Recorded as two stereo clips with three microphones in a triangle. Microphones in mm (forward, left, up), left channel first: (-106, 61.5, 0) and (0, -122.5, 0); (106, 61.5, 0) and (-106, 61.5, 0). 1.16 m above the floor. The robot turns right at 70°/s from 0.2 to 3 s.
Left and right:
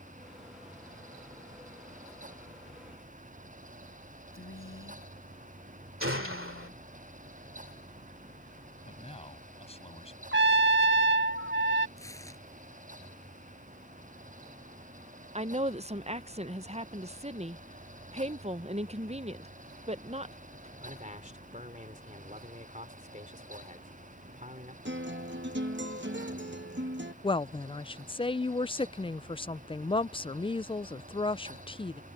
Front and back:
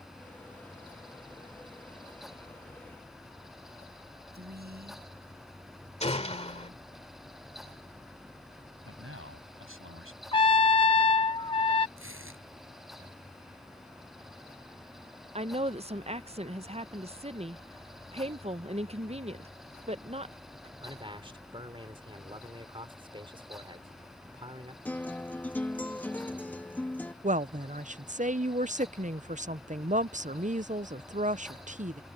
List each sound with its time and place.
4.3 s a woman speaking: 140° left
6.0 s a gunshot: 60° right
8.8 s a man speaking: straight behind
10.3 s a trumpet: 60° right
12.0 s tearing paper: 165° right
15.3 s a woman speaking: 120° right
20.8 s a man speaking: 115° right
24.9 s a guitar: 80° right
27.2 s a woman speaking: 170° left